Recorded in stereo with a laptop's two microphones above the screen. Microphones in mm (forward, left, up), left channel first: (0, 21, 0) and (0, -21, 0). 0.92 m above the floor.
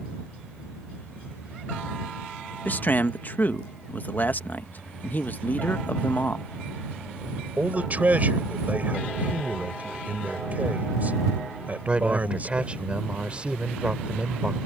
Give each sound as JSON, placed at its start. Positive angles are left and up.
{"t": 2.6, "sound": "a man speaking", "side_deg": 45}
{"t": 7.6, "sound": "a man speaking", "side_deg": -40}
{"t": 11.9, "sound": "a man speaking", "side_deg": -30}